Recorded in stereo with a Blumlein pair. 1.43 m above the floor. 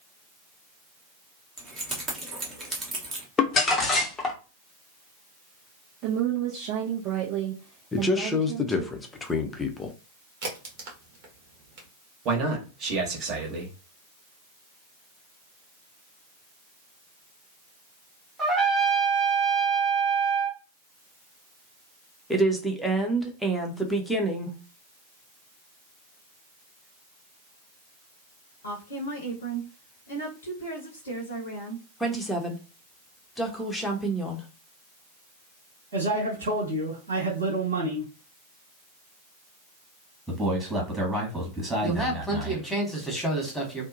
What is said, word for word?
The moon was shining brightly. It just shows the difference between people. Why not? She asked excitedly. It is the end and the beginning. Off came my apron, and up two pairs of stairs I ran. twenty-seven. Duck or champignon? As I have told you, I had little money. The boys slept with their rifles beside them. You'll have plenty of chances to show the stuff you're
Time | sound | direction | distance
1.6 | keys jangling | 20° right | 1.0 m
3.4 | crumpling | 20° left | 0.7 m
6.0 | a woman speaking | 40° right | 0.6 m
7.9 | a man speaking | 15° left | 0.6 m
10.4 | a crack | 50° right | 1.0 m
12.2 | a man speaking | 35° right | 1.1 m
18.4 | a trumpet | 10° right | 1.1 m
22.3 | a woman speaking | 5° left | 0.7 m
28.6 | a woman speaking | 65° left | 0.8 m
32.0 | a woman speaking | 5° left | 0.8 m
35.9 | a man speaking | 65° right | 1.3 m
40.3 | a man speaking | 5° right | 1.5 m
41.8 | a man speaking | straight ahead | 1.2 m